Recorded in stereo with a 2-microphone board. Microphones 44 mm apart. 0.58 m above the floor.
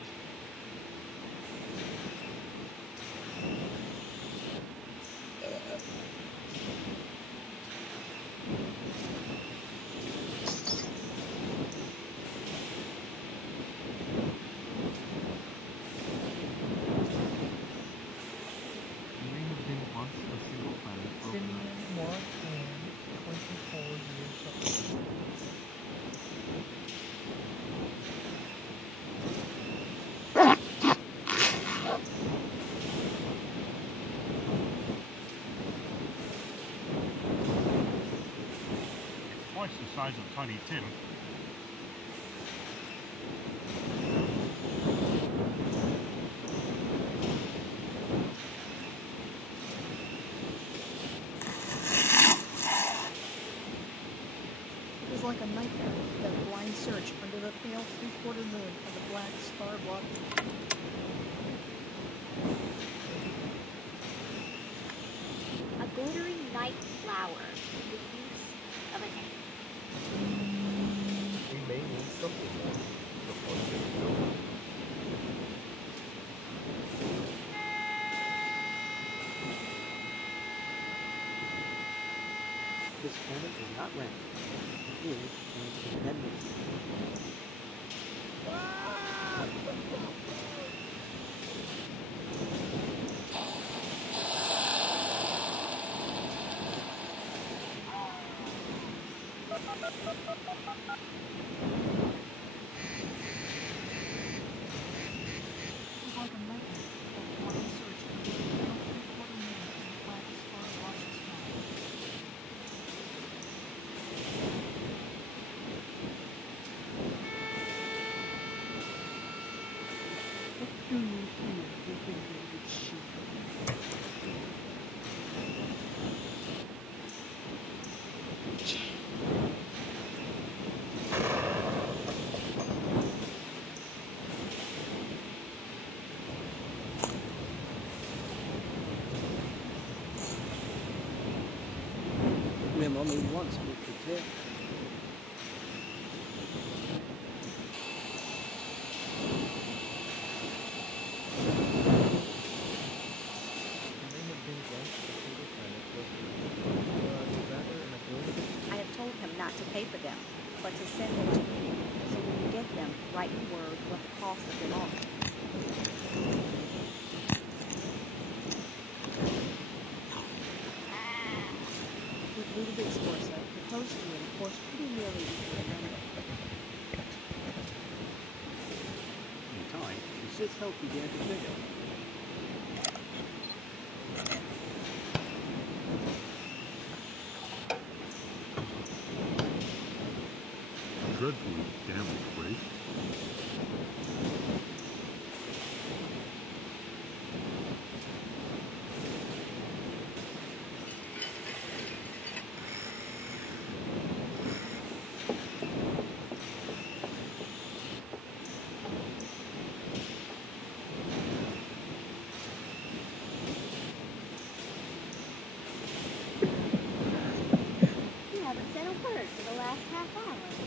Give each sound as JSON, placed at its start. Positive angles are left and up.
{"t": 5.4, "sound": "a bird", "side_deg": 35}
{"t": 10.5, "sound": "breaking glass", "side_deg": 25}
{"t": 19.2, "sound": "a man speaking", "side_deg": 40}
{"t": 21.2, "sound": "a woman speaking", "side_deg": 20}
{"t": 24.6, "sound": "a dropped coin", "side_deg": -20}
{"t": 30.4, "sound": "a zipper", "side_deg": 35}
{"t": 39.3, "sound": "a man speaking", "side_deg": -30}
{"t": 51.4, "sound": "chopping", "side_deg": 75}
{"t": 55.0, "sound": "a woman speaking", "side_deg": 5}
{"t": 60.1, "sound": "crushing", "side_deg": -35}
{"t": 65.8, "sound": "a woman speaking", "side_deg": -40}
{"t": 70.1, "sound": "a pop", "side_deg": -55}
{"t": 71.5, "sound": "a man speaking", "side_deg": -65}
{"t": 77.5, "sound": "a violin", "side_deg": 0}
{"t": 83.0, "sound": "a man speaking", "side_deg": -25}
{"t": 88.4, "sound": "crying", "side_deg": -70}
{"t": 93.3, "sound": "a hiss", "side_deg": -30}
{"t": 97.9, "sound": "a scream", "side_deg": 70}
{"t": 99.5, "sound": "a phone buzzing", "side_deg": -25}
{"t": 106.0, "sound": "a woman speaking", "side_deg": 25}
{"t": 117.2, "sound": "a violin", "side_deg": -30}
{"t": 120.6, "sound": "a woman speaking", "side_deg": 30}
{"t": 123.7, "sound": "a clink", "side_deg": 60}
{"t": 128.6, "sound": "whispering", "side_deg": -5}
{"t": 131.1, "sound": "a gunshot", "side_deg": -80}
{"t": 136.3, "sound": "a splash", "side_deg": 65}
{"t": 142.7, "sound": "a man speaking", "side_deg": 0}
{"t": 147.7, "sound": "a hair dryer", "side_deg": 20}
{"t": 154.0, "sound": "a man speaking", "side_deg": -30}
{"t": 158.7, "sound": "a woman speaking", "side_deg": 15}
{"t": 165.0, "sound": "chewing", "side_deg": 60}
{"t": 170.9, "sound": "a cat meowing", "side_deg": 30}
{"t": 172.4, "sound": "a woman speaking", "side_deg": 5}
{"t": 175.0, "sound": "writing", "side_deg": 5}
{"t": 179.5, "sound": "a man speaking", "side_deg": 15}
{"t": 182.8, "sound": "a camera shutter", "side_deg": -65}
{"t": 185.1, "sound": "a rattle", "side_deg": -15}
{"t": 188.6, "sound": "a cupboard door", "side_deg": 5}
{"t": 191.0, "sound": "a man speaking", "side_deg": -80}
{"t": 200.9, "sound": "a chime", "side_deg": 40}
{"t": 202.5, "sound": "a blender", "side_deg": -85}
{"t": 204.9, "sound": "running footsteps", "side_deg": -15}
{"t": 216.4, "sound": "breathing", "side_deg": -75}
{"t": 218.3, "sound": "a woman speaking", "side_deg": 50}